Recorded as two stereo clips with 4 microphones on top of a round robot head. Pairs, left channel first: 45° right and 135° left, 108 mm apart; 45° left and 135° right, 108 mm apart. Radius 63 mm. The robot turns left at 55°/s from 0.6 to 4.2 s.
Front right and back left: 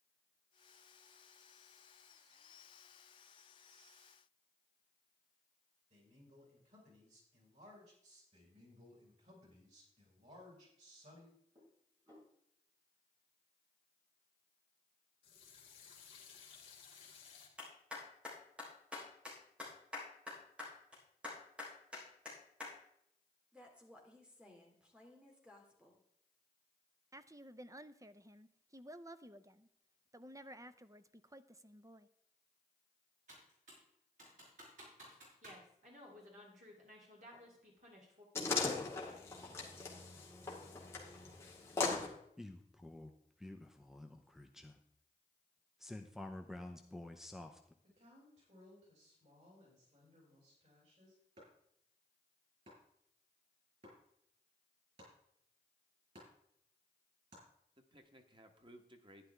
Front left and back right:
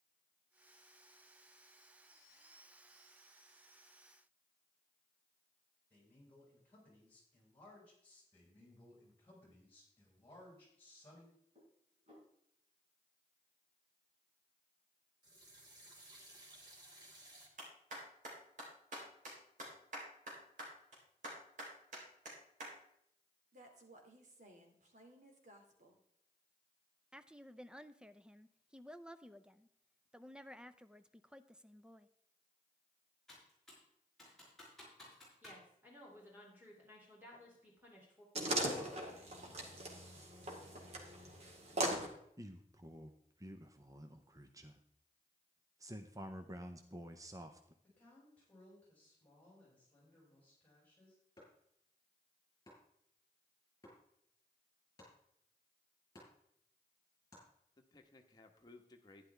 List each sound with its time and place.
5.9 s a man speaking: 120° left, 5.5 m
8.3 s a man speaking: 115° left, 5.5 m
11.6 s dishes clattering: 170° right, 6 m
15.2 s a running tap: 85° right, 3 m
17.6 s a clap: 140° right, 3.5 m
23.5 s a woman speaking: 140° right, 2.5 m
27.1 s a woman speaking: 145° left, 0.6 m
33.3 s typing on a keyboard: 130° left, 5.5 m
35.4 s a woman speaking: 150° left, 3 m
38.4 s a door slam: 110° right, 2 m
42.4 s a man speaking: 140° right, 0.8 m
47.8 s a woman speaking: 120° left, 6 m
51.4 s chopping: 105° left, 6 m
57.8 s a man speaking: 95° left, 1.3 m